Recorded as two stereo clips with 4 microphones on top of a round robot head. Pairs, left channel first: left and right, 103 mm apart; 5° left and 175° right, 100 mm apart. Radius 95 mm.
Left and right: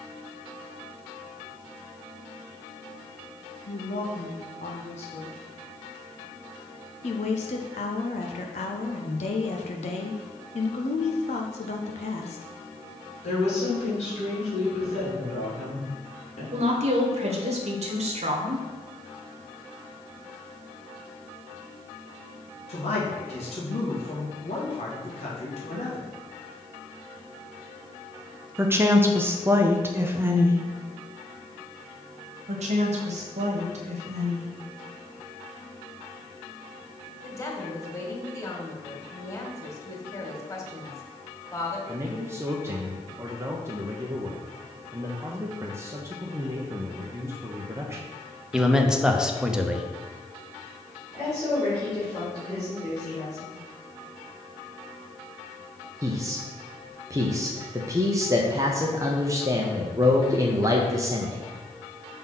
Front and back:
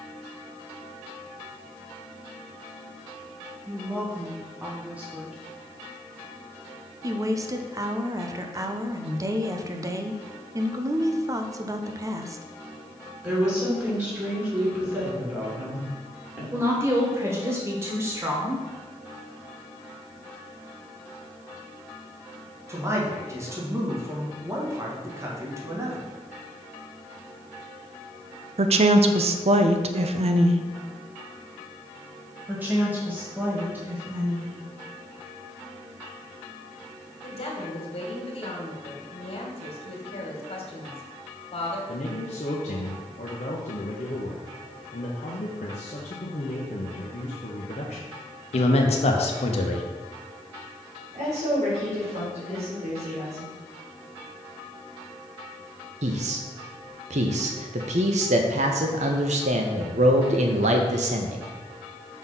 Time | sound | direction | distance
3.7 | a woman speaking | 110° left | 0.6 m
7.0 | a woman speaking | 125° left | 0.7 m
13.2 | a woman speaking | 125° left | 3 m
16.5 | a woman speaking | 105° right | 1.2 m
22.7 | a man speaking | 120° left | 1.9 m
28.6 | a woman speaking | 160° right | 0.6 m
32.5 | a woman speaking | 100° right | 1.4 m
37.2 | a woman speaking | 30° left | 2 m
41.9 | a man speaking | 25° right | 0.7 m
48.5 | a man speaking | 5° right | 0.9 m
51.1 | a woman speaking | 175° left | 2.5 m
56.0 | a man speaking | 155° right | 0.8 m